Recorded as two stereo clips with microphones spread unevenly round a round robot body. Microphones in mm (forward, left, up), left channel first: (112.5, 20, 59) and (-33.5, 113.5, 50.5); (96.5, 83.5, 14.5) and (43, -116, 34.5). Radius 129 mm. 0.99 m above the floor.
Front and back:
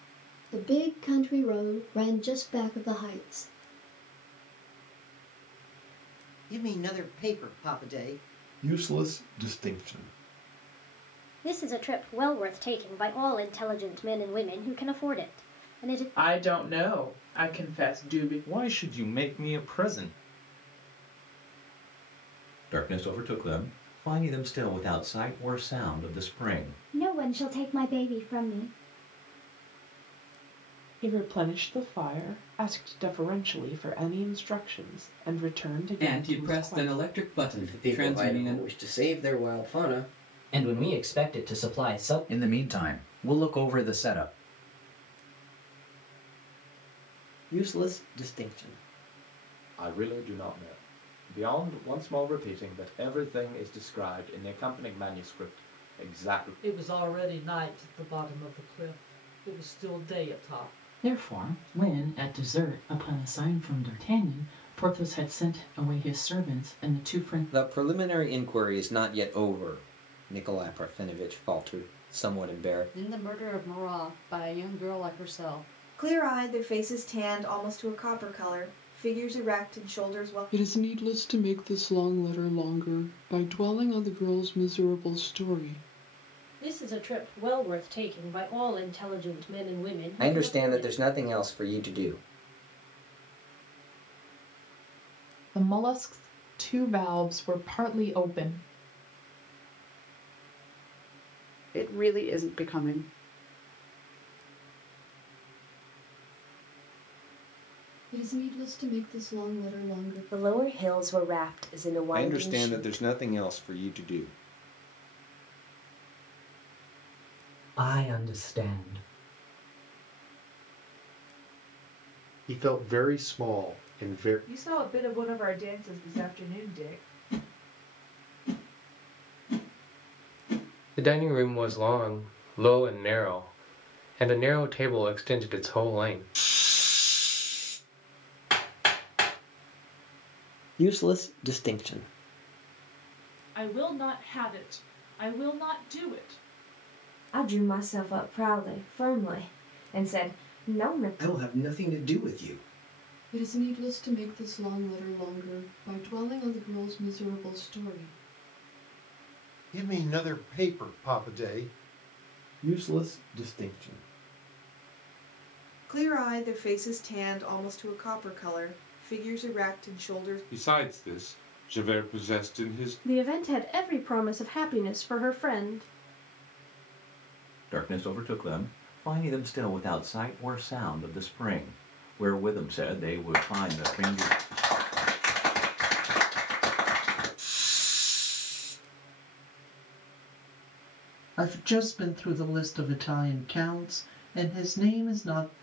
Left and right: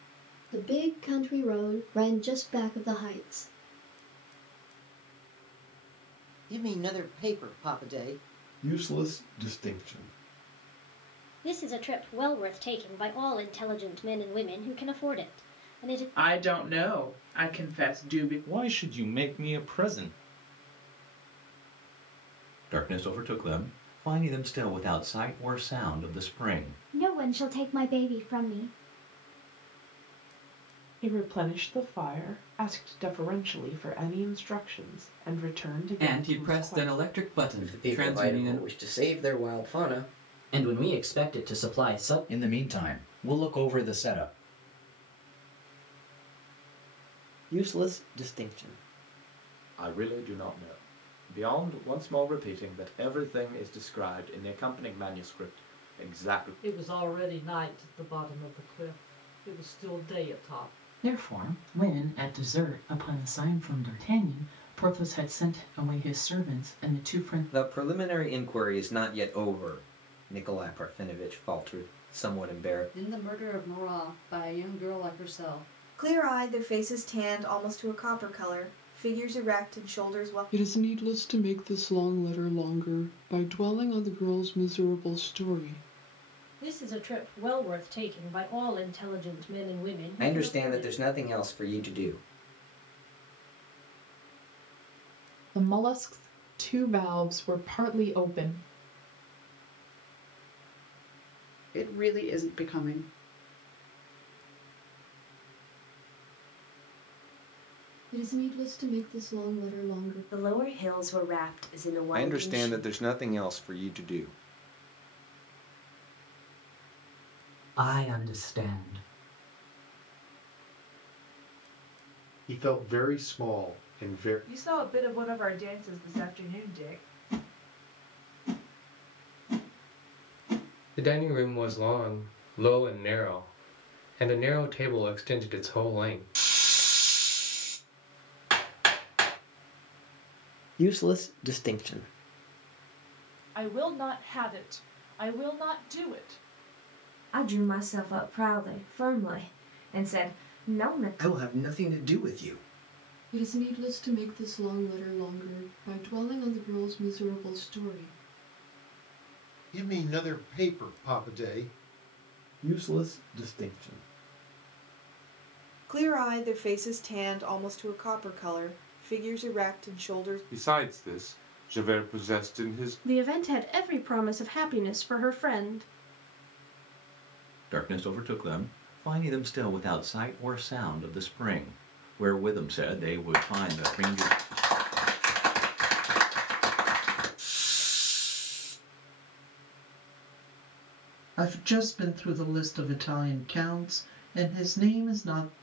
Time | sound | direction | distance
0.5 | a woman speaking | 40° left | 1.0 m
6.5 | a man speaking | 40° right | 0.6 m
8.6 | a man speaking | 125° left | 0.8 m
11.4 | a woman speaking | 40° left | 0.6 m
16.2 | a woman speaking | 105° right | 1.3 m
18.5 | a man speaking | 90° right | 0.5 m
22.7 | a man speaking | 60° right | 1.1 m
26.9 | a woman speaking | 120° right | 0.5 m
31.0 | a woman speaking | 165° left | 0.6 m
36.0 | a man speaking | 90° right | 0.6 m
37.6 | a man speaking | 40° right | 1.0 m
40.5 | a man speaking | 130° right | 1.3 m
42.3 | a man speaking | 45° left | 1.1 m
47.5 | a man speaking | 50° right | 0.6 m
49.8 | a man speaking | 145° right | 0.7 m
56.6 | a man speaking | 155° left | 1.2 m
61.0 | a woman speaking | 130° right | 1.0 m
67.5 | a man speaking | 140° left | 0.5 m
72.9 | a woman speaking | 40° left | 0.8 m
76.0 | a woman speaking | 130° right | 1.0 m
80.5 | a woman speaking | 25° left | 0.5 m
86.6 | a woman speaking | straight behind | 0.9 m
90.2 | a man speaking | 95° left | 0.7 m
95.5 | a woman speaking | 135° right | 0.5 m
101.7 | a woman speaking | 50° left | 0.7 m
108.1 | a woman speaking | 155° right | 1.1 m
110.3 | a woman speaking | 80° left | 0.6 m
112.1 | a man speaking | 10° right | 0.5 m
117.8 | a man speaking | 130° right | 1.2 m
122.5 | a man speaking | 105° left | 0.7 m
124.5 | a woman speaking | 135° right | 1.1 m
126.1 | a whoosh | 30° right | 1.0 m
131.0 | a man speaking | 55° left | 0.8 m
136.3 | a hiss | 65° right | 0.7 m
138.5 | hammering | 120° right | 1.3 m
140.8 | a man speaking | 25° left | 0.5 m
143.6 | a woman speaking | 30° right | 0.9 m
147.3 | a woman speaking | 100° right | 0.7 m
151.2 | a man speaking | 95° right | 0.8 m
153.3 | a woman speaking | 130° right | 1.4 m
159.7 | a man speaking | 45° left | 0.8 m
162.6 | a man speaking | 175° right | 0.5 m
165.9 | a woman speaking | 45° right | 0.8 m
170.5 | a man speaking | 30° right | 0.6 m
173.1 | a woman speaking | 115° right | 0.6 m
177.7 | a man speaking | 110° right | 0.6 m
183.3 | a clap | 120° right | 1.3 m
187.4 | a hiss | 170° left | 1.1 m
191.4 | a woman speaking | 125° right | 1.5 m